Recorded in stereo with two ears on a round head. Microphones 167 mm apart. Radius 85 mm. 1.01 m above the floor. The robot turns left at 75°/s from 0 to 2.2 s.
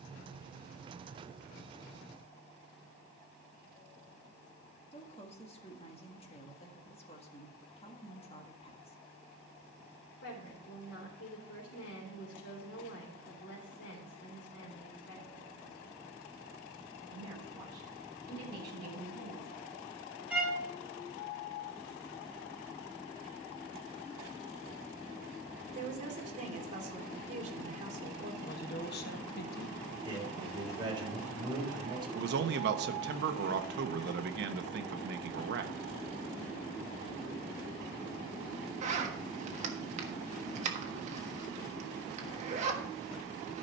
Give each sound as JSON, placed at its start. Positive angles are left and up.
{"t": 4.9, "sound": "a woman speaking", "side_deg": 30, "distance_m": 1.8}
{"t": 10.2, "sound": "a woman speaking", "side_deg": 70, "distance_m": 3.5}
{"t": 17.1, "sound": "a woman speaking", "side_deg": -20, "distance_m": 6.0}
{"t": 20.3, "sound": "a violin", "side_deg": -10, "distance_m": 5.5}
{"t": 25.7, "sound": "a woman speaking", "side_deg": -40, "distance_m": 2.5}
{"t": 28.4, "sound": "a woman speaking", "side_deg": 50, "distance_m": 1.2}
{"t": 30.1, "sound": "a man speaking", "side_deg": -25, "distance_m": 4.5}
{"t": 32.1, "sound": "a man speaking", "side_deg": -60, "distance_m": 1.0}
{"t": 38.8, "sound": "a zipper", "side_deg": -35, "distance_m": 1.5}